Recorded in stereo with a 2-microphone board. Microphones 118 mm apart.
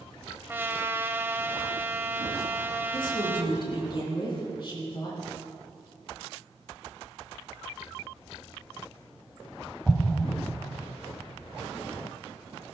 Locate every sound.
0.5 s a trumpet: 20° right (ahead or behind), 0.8 m
2.9 s a woman speaking: 45° left (ahead or behind), 4.5 m
9.9 s an explosion: centre (ahead or behind), 1.1 m